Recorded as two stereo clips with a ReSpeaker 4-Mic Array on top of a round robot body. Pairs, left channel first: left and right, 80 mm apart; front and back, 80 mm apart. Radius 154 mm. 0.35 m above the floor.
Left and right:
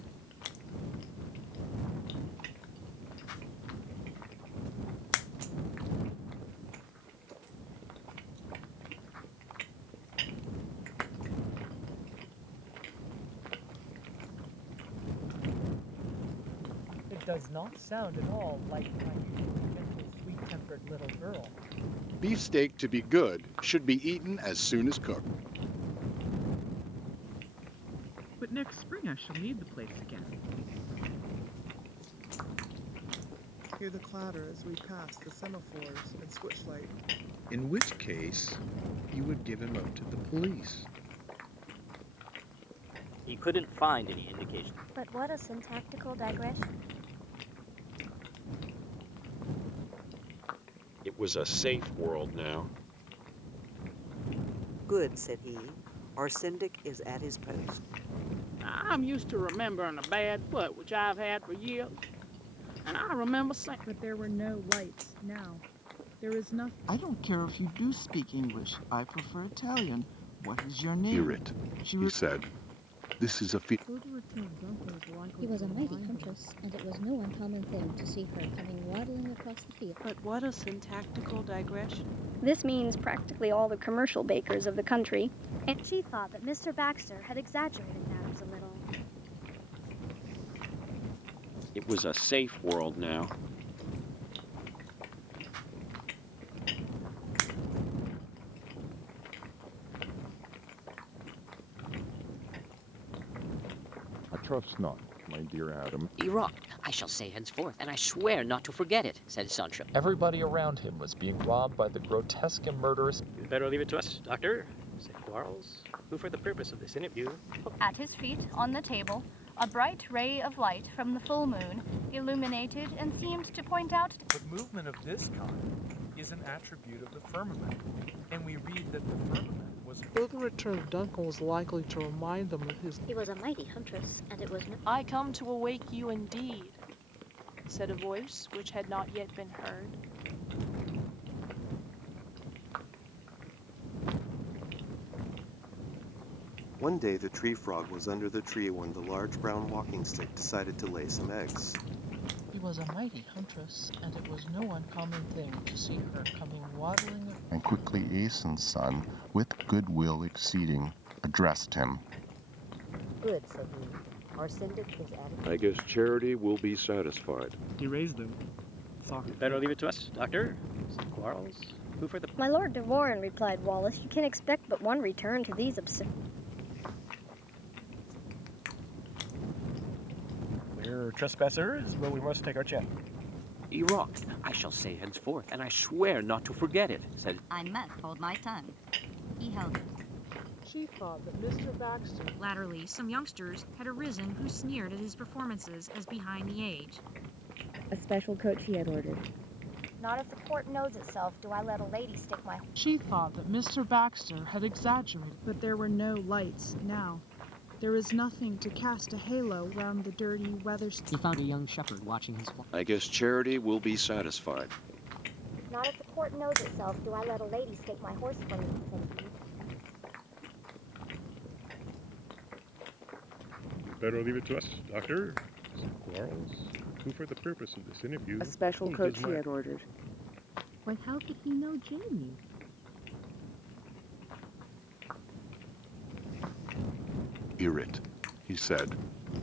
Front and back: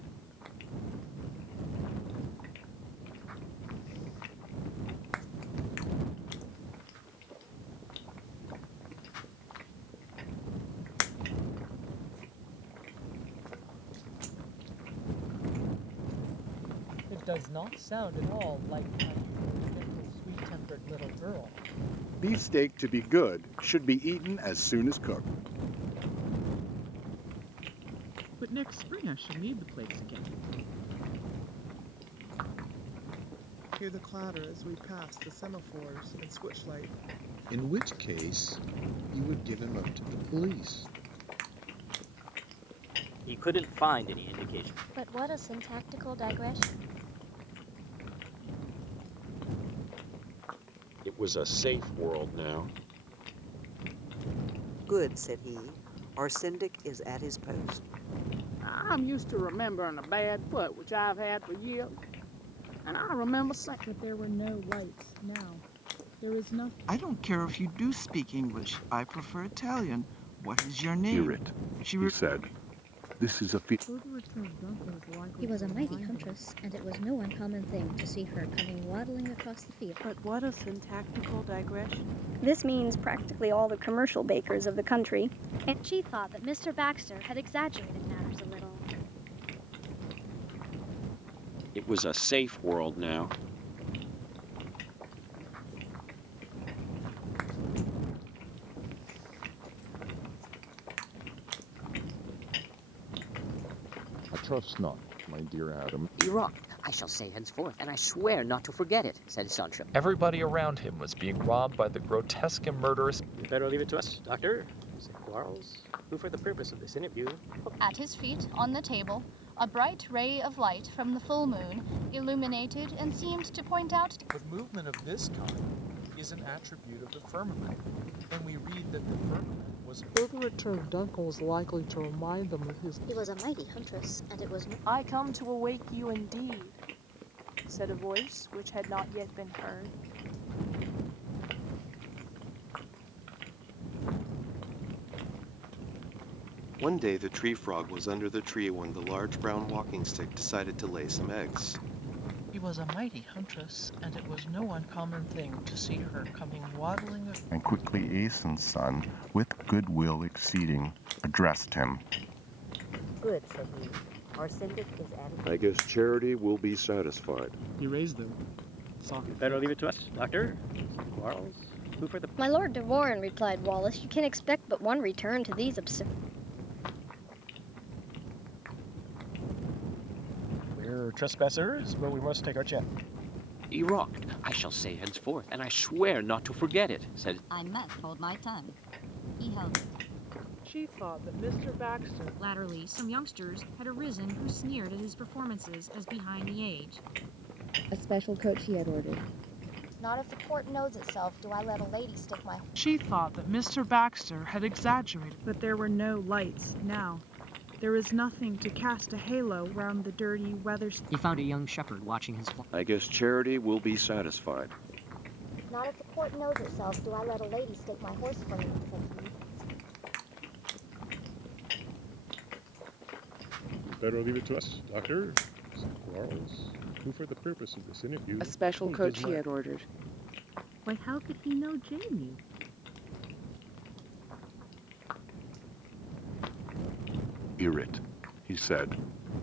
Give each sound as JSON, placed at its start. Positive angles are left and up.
{"t": 17.1, "sound": "a woman speaking", "azimuth_deg": -145}
{"t": 22.2, "sound": "a man speaking", "azimuth_deg": 5}
{"t": 28.4, "sound": "a woman speaking", "azimuth_deg": 165}
{"t": 33.8, "sound": "a woman speaking", "azimuth_deg": -135}
{"t": 37.5, "sound": "a man speaking", "azimuth_deg": 165}
{"t": 43.3, "sound": "a man speaking", "azimuth_deg": 45}
{"t": 45.0, "sound": "a woman speaking", "azimuth_deg": -150}
{"t": 51.0, "sound": "a man speaking", "azimuth_deg": -170}
{"t": 54.9, "sound": "a woman speaking", "azimuth_deg": -140}
{"t": 58.6, "sound": "a woman speaking", "azimuth_deg": -15}
{"t": 63.9, "sound": "a woman speaking", "azimuth_deg": -15}
{"t": 66.9, "sound": "a woman speaking", "azimuth_deg": 85}
{"t": 71.1, "sound": "a man speaking", "azimuth_deg": 160}
{"t": 73.9, "sound": "a woman speaking", "azimuth_deg": -60}
{"t": 75.4, "sound": "a woman speaking", "azimuth_deg": -85}
{"t": 80.0, "sound": "a woman speaking", "azimuth_deg": -170}
{"t": 82.4, "sound": "a woman speaking", "azimuth_deg": -150}
{"t": 85.8, "sound": "a woman speaking", "azimuth_deg": 115}
{"t": 91.8, "sound": "a man speaking", "azimuth_deg": 65}
{"t": 104.3, "sound": "a man speaking", "azimuth_deg": -155}
{"t": 106.2, "sound": "a man speaking", "azimuth_deg": 5}
{"t": 109.9, "sound": "a man speaking", "azimuth_deg": -90}
{"t": 113.4, "sound": "a man speaking", "azimuth_deg": -170}
{"t": 117.8, "sound": "a woman speaking", "azimuth_deg": 155}
{"t": 124.3, "sound": "a man speaking", "azimuth_deg": 155}
{"t": 130.1, "sound": "a woman speaking", "azimuth_deg": 0}
{"t": 133.1, "sound": "a woman speaking", "azimuth_deg": 25}
{"t": 134.9, "sound": "a woman speaking", "azimuth_deg": -175}
{"t": 146.8, "sound": "a man speaking", "azimuth_deg": 105}
{"t": 152.5, "sound": "a woman speaking", "azimuth_deg": -85}
{"t": 157.5, "sound": "a man speaking", "azimuth_deg": -60}
{"t": 163.2, "sound": "a woman speaking", "azimuth_deg": -55}
{"t": 165.5, "sound": "a man speaking", "azimuth_deg": -145}
{"t": 167.8, "sound": "a man speaking", "azimuth_deg": 155}
{"t": 169.3, "sound": "a man speaking", "azimuth_deg": 20}
{"t": 172.4, "sound": "a woman speaking", "azimuth_deg": 65}
{"t": 180.8, "sound": "a man speaking", "azimuth_deg": -150}
{"t": 183.7, "sound": "a man speaking", "azimuth_deg": -60}
{"t": 187.5, "sound": "a woman speaking", "azimuth_deg": -15}
{"t": 190.7, "sound": "a woman speaking", "azimuth_deg": 110}
{"t": 192.4, "sound": "a woman speaking", "azimuth_deg": -175}
{"t": 197.9, "sound": "a woman speaking", "azimuth_deg": -155}
{"t": 200.0, "sound": "a woman speaking", "azimuth_deg": -30}
{"t": 202.8, "sound": "a woman speaking", "azimuth_deg": -95}
{"t": 205.5, "sound": "a woman speaking", "azimuth_deg": 110}
{"t": 211.1, "sound": "a man speaking", "azimuth_deg": 90}
{"t": 212.7, "sound": "a man speaking", "azimuth_deg": 180}
{"t": 215.7, "sound": "a woman speaking", "azimuth_deg": -30}
{"t": 223.8, "sound": "a man speaking", "azimuth_deg": -160}
{"t": 228.4, "sound": "a woman speaking", "azimuth_deg": 100}
{"t": 230.9, "sound": "a woman speaking", "azimuth_deg": -105}
{"t": 237.6, "sound": "a man speaking", "azimuth_deg": 35}